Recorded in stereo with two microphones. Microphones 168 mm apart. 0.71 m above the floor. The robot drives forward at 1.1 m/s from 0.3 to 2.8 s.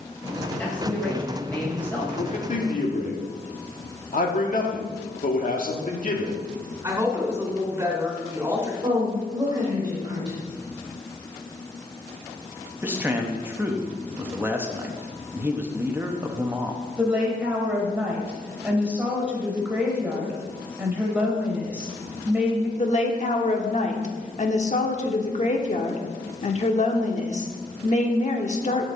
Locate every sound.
0.6 s a man speaking: 10° left (ahead or behind), 5 m; by 2.1 s 15° left (ahead or behind), 3 m
2.2 s a man speaking: 50° left (ahead or behind), 2.0 m; by 6.4 s 55° left (ahead or behind), 1.8 m
6.8 s a woman speaking: 15° right (ahead or behind), 3 m
8.8 s a woman speaking: 25° right (ahead or behind), 3.5 m
12.8 s a man speaking: 15° right (ahead or behind), 1.1 m
17.0 s a woman speaking: 10° right (ahead or behind), 3 m
22.8 s a woman speaking: 45° left (ahead or behind), 1.3 m